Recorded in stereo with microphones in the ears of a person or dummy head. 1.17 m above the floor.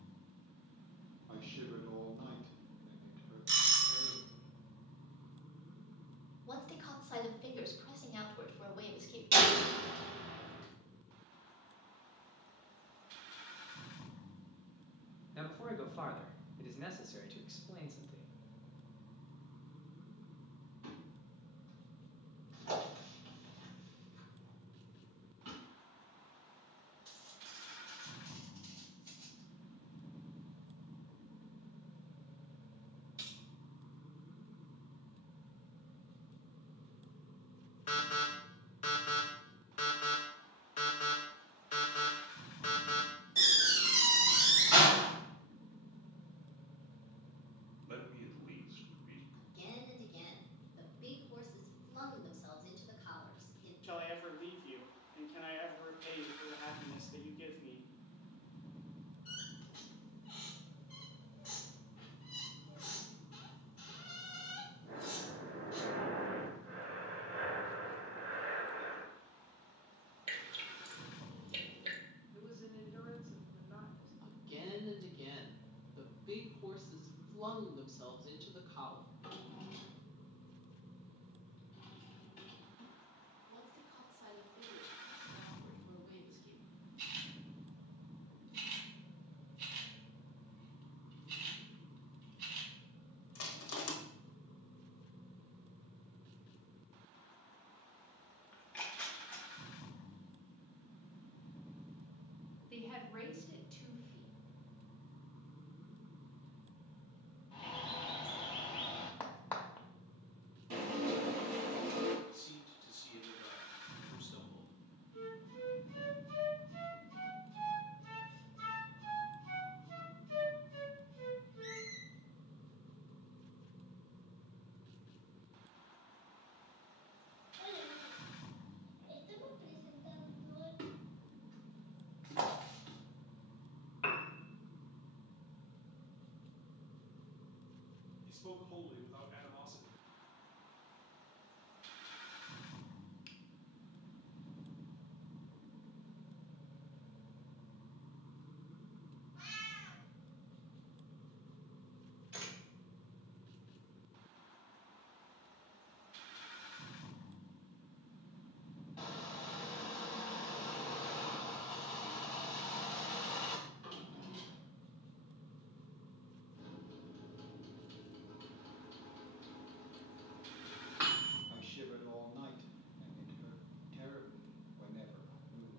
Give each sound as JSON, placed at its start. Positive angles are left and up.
{"t": 1.3, "sound": "a man speaking", "side_deg": -75, "distance_m": 0.7}
{"t": 3.5, "sound": "a doorbell", "side_deg": -50, "distance_m": 0.6}
{"t": 6.5, "sound": "a woman speaking", "side_deg": 25, "distance_m": 1.0}
{"t": 9.3, "sound": "a door slam", "side_deg": -60, "distance_m": 1.1}
{"t": 15.3, "sound": "a man speaking", "side_deg": -5, "distance_m": 0.5}
{"t": 20.8, "sound": "a thud", "side_deg": -65, "distance_m": 1.9}
{"t": 27.1, "sound": "footsteps", "side_deg": -5, "distance_m": 1.6}
{"t": 33.2, "sound": "keys jangling", "side_deg": -15, "distance_m": 0.6}
{"t": 37.9, "sound": "an alarm", "side_deg": 35, "distance_m": 0.6}
{"t": 43.4, "sound": "a door slam", "side_deg": -20, "distance_m": 1.4}
{"t": 47.9, "sound": "a man speaking", "side_deg": -40, "distance_m": 0.9}
{"t": 49.3, "sound": "a woman speaking", "side_deg": 45, "distance_m": 0.9}
{"t": 53.8, "sound": "a man speaking", "side_deg": 25, "distance_m": 0.8}
{"t": 59.2, "sound": "a squeak", "side_deg": 40, "distance_m": 1.1}
{"t": 64.8, "sound": "breathing", "side_deg": -60, "distance_m": 1.1}
{"t": 70.3, "sound": "dripping", "side_deg": -30, "distance_m": 0.6}
{"t": 72.3, "sound": "a woman speaking", "side_deg": -5, "distance_m": 1.1}
{"t": 74.2, "sound": "a woman speaking", "side_deg": -25, "distance_m": 0.7}
{"t": 79.1, "sound": "a drawer", "side_deg": 35, "distance_m": 1.1}
{"t": 83.5, "sound": "a woman speaking", "side_deg": -70, "distance_m": 1.6}
{"t": 87.0, "sound": "a camera shutter", "side_deg": -60, "distance_m": 0.9}
{"t": 93.3, "sound": "crushing", "side_deg": 75, "distance_m": 0.8}
{"t": 98.5, "sound": "tearing paper", "side_deg": 10, "distance_m": 0.6}
{"t": 102.7, "sound": "a woman speaking", "side_deg": 5, "distance_m": 0.9}
{"t": 107.5, "sound": "a bird", "side_deg": 30, "distance_m": 0.5}
{"t": 109.2, "sound": "a crack", "side_deg": 10, "distance_m": 0.7}
{"t": 110.7, "sound": "dishes clattering", "side_deg": -80, "distance_m": 1.8}
{"t": 112.3, "sound": "a man speaking", "side_deg": 55, "distance_m": 0.8}
{"t": 115.1, "sound": "a flute", "side_deg": -80, "distance_m": 1.1}
{"t": 121.6, "sound": "a squeak", "side_deg": -50, "distance_m": 1.8}
{"t": 127.6, "sound": "a child speaking", "side_deg": -75, "distance_m": 1.9}
{"t": 130.8, "sound": "a thud", "side_deg": -45, "distance_m": 0.6}
{"t": 134.0, "sound": "a piano", "side_deg": 30, "distance_m": 0.6}
{"t": 138.2, "sound": "a man speaking", "side_deg": -15, "distance_m": 1.6}
{"t": 143.3, "sound": "a finger snap", "side_deg": 45, "distance_m": 0.6}
{"t": 149.3, "sound": "a cat meowing", "side_deg": -65, "distance_m": 2.0}
{"t": 152.3, "sound": "a camera shutter", "side_deg": -10, "distance_m": 1.2}
{"t": 159.0, "sound": "a squeak", "side_deg": 30, "distance_m": 1.0}
{"t": 163.7, "sound": "a drawer", "side_deg": -65, "distance_m": 1.5}
{"t": 166.6, "sound": "a microwave", "side_deg": -15, "distance_m": 0.9}
{"t": 171.5, "sound": "a man speaking", "side_deg": -40, "distance_m": 0.7}